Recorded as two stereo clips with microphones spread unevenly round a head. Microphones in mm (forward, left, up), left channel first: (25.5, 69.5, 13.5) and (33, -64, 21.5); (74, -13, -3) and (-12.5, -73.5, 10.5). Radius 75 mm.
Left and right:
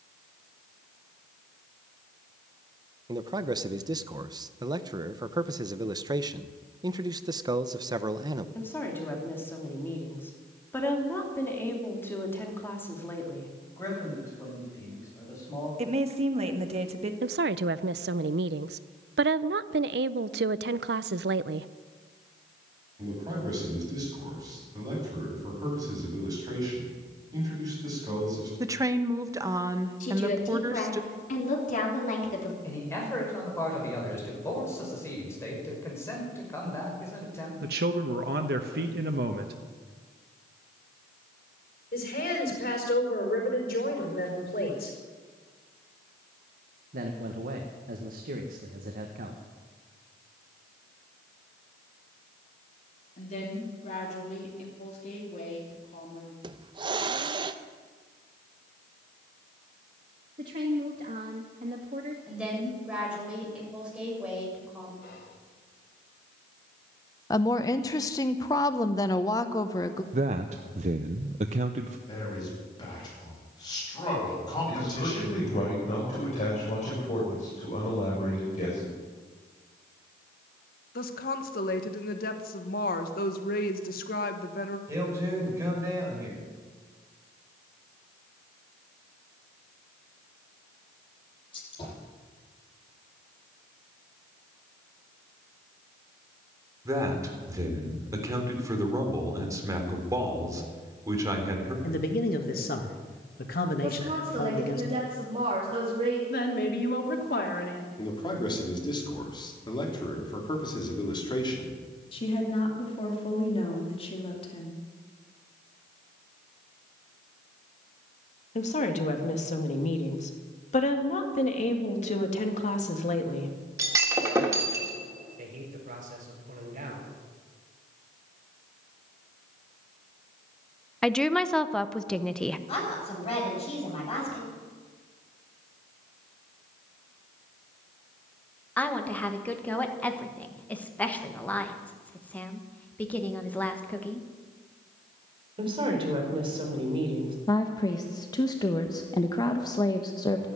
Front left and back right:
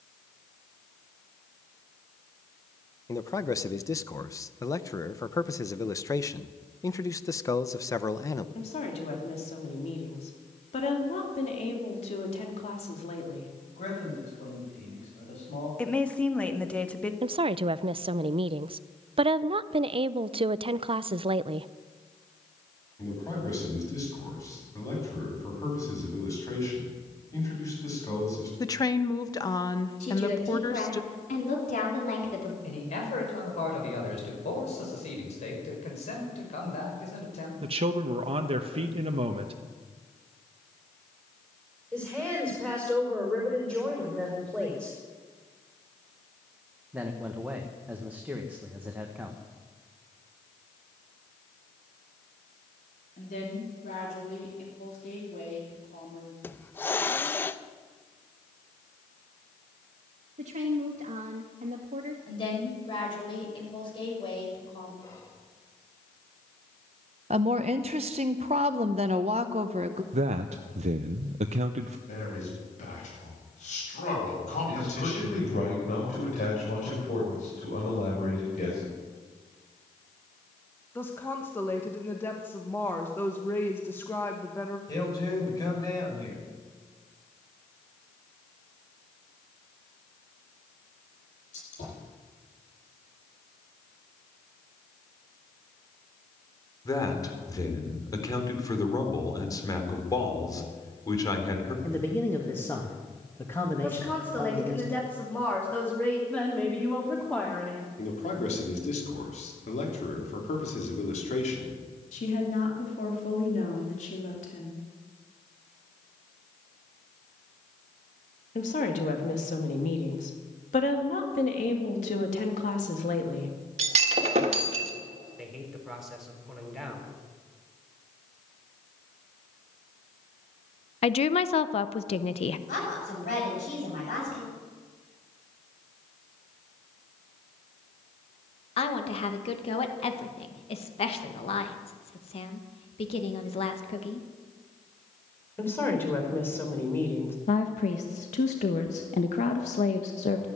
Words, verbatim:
In the progress of his discourse, the lecturer, for purposes of illustration, introduced the skulls of several animals. I'm sorry to have missed so many meetings, but I've not been able to attend classes lately. Griffin skull motifs are the small... It may seem late in the day to be... I'm sorry to have missed so many meetings, but I've not been able to attend classes lately. In the progress of his discourse, the lecturer, for purposes of illustration, introduced the skulls of... The train moved on, she and the porter stood and looked down the length of the... Any effort on the part of the others to force a seceding state to consent to come back is an attempt... The children were on their feet in a moment. His hands passed over a riveted joint of metal plates. Then it went away, as mysteriously as it had come. And then, gradually, the impulse gave way to calmer movement. The train moved on, and the porter... And then, gradually, the impulse gave way to calmer movement. A more interesting problem than a walk over a... That, then, accounted for... There is battle, struggle, competition... It is perfectly right not to attach much importance to unelaborated guessing. Thus constellated in the depths of Mars, those rays describe the veteran... Tell June to come down here. That, then, accounted for the rumble and smack of balls, which I had heard... In the beginning of this summer, the combination... Thus constellated in the depths of Mars, those rays... Then maybe you won't require any. In the progress of his discourse, the lecturer, for purposes of illustration... She had not before fully known that she loved him. I'm sorry to have missed so many meetings, but I've not been able to attend classes lately. They hate the process of pulling down. I drew myself up with dignity. I've got some bread and cheese in my basket. I want to have a good go at everything, especially the lines, said Sam, beginning on his last cookie. I'm sorry to have missed so many meetings. Five priests, two stewards, and a crowd of slaves served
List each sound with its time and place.
3.1 s a man speaking: 25° right, 0.9 m
8.6 s a woman speaking: 20° left, 3 m
13.8 s a man speaking: 25° left, 8 m
15.8 s a woman speaking: 45° right, 1.6 m
17.2 s a woman speaking: 105° right, 0.5 m
23.0 s a man speaking: 25° right, 8.5 m
28.6 s a woman speaking: 20° right, 1.2 m
30.0 s a woman speaking: 65° left, 3.5 m
32.6 s a man speaking: 20° left, 6 m
37.6 s a man speaking: 115° right, 1.0 m
41.9 s a woman speaking: 120° left, 4.5 m
46.9 s a man speaking: 70° right, 1.5 m
53.2 s a woman speaking: 60° left, 3 m
56.4 s a hiss: 40° right, 0.6 m
60.4 s a woman speaking: 130° right, 1.7 m
62.3 s a woman speaking: 5° right, 7.5 m
65.0 s whispering: 105° left, 2.5 m
67.3 s a woman speaking: 160° left, 0.8 m
70.1 s a man speaking: 130° right, 0.6 m
72.1 s a man speaking: 35° left, 10 m
74.7 s a man speaking: 55° left, 7 m
81.0 s a woman speaking: 110° left, 1.5 m
84.9 s a man speaking: 20° right, 7 m
91.5 s a gunshot: 40° left, 9.5 m
96.8 s a man speaking: 20° right, 3.5 m
101.8 s a man speaking: 110° left, 2 m
103.8 s a woman speaking: 35° right, 3 m
106.3 s a woman speaking: 120° left, 3 m
108.0 s a man speaking: 35° left, 3.5 m
112.1 s a woman speaking: 45° left, 2.5 m
118.5 s a woman speaking: 60° left, 2 m
123.8 s breaking glass: 155° right, 1.5 m
125.4 s a man speaking: 60° right, 5 m
131.0 s a woman speaking: 10° left, 0.7 m
132.7 s a woman speaking: 50° left, 8.5 m
138.8 s a woman speaking: 15° left, 1.8 m
145.6 s a woman speaking: 35° right, 4.5 m
147.5 s a woman speaking: 30° left, 1.1 m